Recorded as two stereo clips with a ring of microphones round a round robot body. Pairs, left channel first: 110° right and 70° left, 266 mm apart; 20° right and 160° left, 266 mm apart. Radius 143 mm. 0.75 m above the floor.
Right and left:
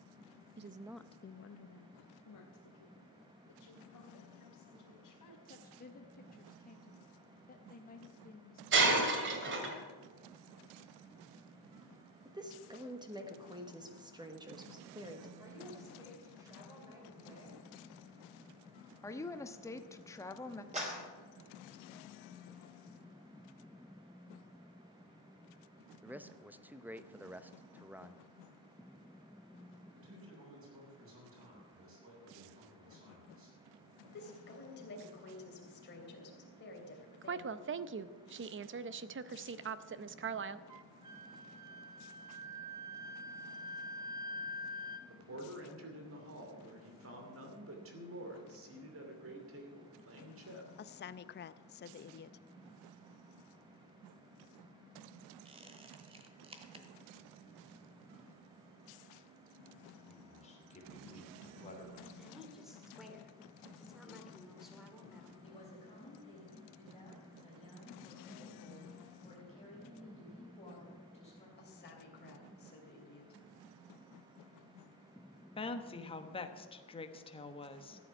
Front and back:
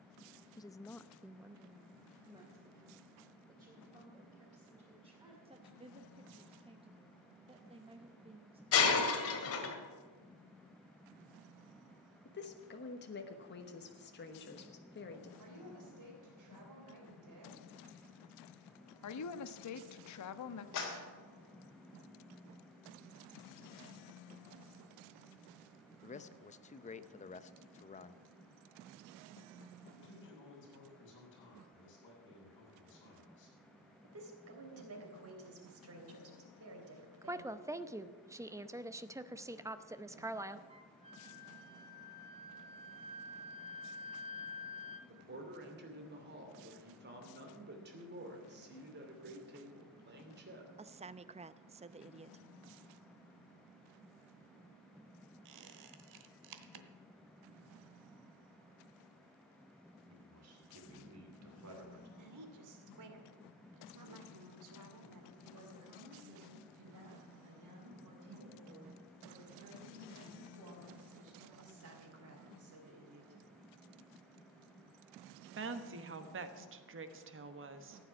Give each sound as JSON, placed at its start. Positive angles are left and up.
{"t": 0.6, "sound": "a woman speaking", "azimuth_deg": 45, "distance_m": 0.6}
{"t": 5.5, "sound": "a woman speaking", "azimuth_deg": -145, "distance_m": 0.9}
{"t": 8.7, "sound": "breaking glass", "azimuth_deg": 20, "distance_m": 1.9}
{"t": 12.2, "sound": "a woman speaking", "azimuth_deg": 0, "distance_m": 1.2}
{"t": 15.4, "sound": "a woman speaking", "azimuth_deg": 145, "distance_m": 4.0}
{"t": 19.0, "sound": "a woman speaking", "azimuth_deg": -35, "distance_m": 0.9}
{"t": 20.7, "sound": "a clap", "azimuth_deg": 0, "distance_m": 3.5}
{"t": 26.0, "sound": "a man speaking", "azimuth_deg": -10, "distance_m": 0.6}
{"t": 29.9, "sound": "a man speaking", "azimuth_deg": 25, "distance_m": 6.0}
{"t": 34.0, "sound": "a woman speaking", "azimuth_deg": -165, "distance_m": 3.0}
{"t": 37.2, "sound": "a woman speaking", "azimuth_deg": 85, "distance_m": 0.7}
{"t": 40.7, "sound": "a flute", "azimuth_deg": 90, "distance_m": 0.8}
{"t": 45.1, "sound": "a man speaking", "azimuth_deg": 105, "distance_m": 2.5}
{"t": 50.8, "sound": "a woman speaking", "azimuth_deg": -145, "distance_m": 0.5}
{"t": 55.5, "sound": "a squeak", "azimuth_deg": 140, "distance_m": 1.0}
{"t": 60.1, "sound": "a man speaking", "azimuth_deg": 180, "distance_m": 3.5}
{"t": 62.2, "sound": "a woman speaking", "azimuth_deg": 155, "distance_m": 2.0}
{"t": 65.4, "sound": "a woman speaking", "azimuth_deg": 170, "distance_m": 4.5}
{"t": 71.6, "sound": "a woman speaking", "azimuth_deg": -165, "distance_m": 3.5}
{"t": 75.6, "sound": "a woman speaking", "azimuth_deg": 180, "distance_m": 1.2}